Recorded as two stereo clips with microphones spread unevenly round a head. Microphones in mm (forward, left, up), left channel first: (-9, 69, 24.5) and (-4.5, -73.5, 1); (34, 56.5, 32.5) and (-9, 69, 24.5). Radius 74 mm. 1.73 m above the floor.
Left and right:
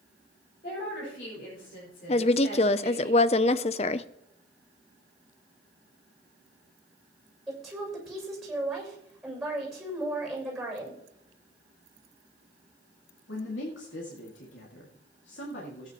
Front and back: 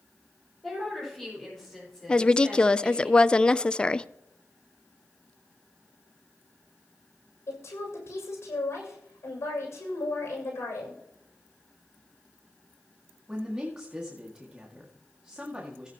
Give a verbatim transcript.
There are a few instances... As ridiculous as it was unnecessary. Give two of the pieces to your wife and bury two more in the garden. When the Minks visited together, somebody wished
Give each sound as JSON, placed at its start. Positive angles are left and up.
{"t": 0.6, "sound": "a woman speaking", "azimuth_deg": 60, "distance_m": 7.0}
{"t": 2.1, "sound": "a woman speaking", "azimuth_deg": 50, "distance_m": 0.5}
{"t": 7.5, "sound": "a woman speaking", "azimuth_deg": 0, "distance_m": 7.0}
{"t": 13.3, "sound": "a woman speaking", "azimuth_deg": 95, "distance_m": 2.5}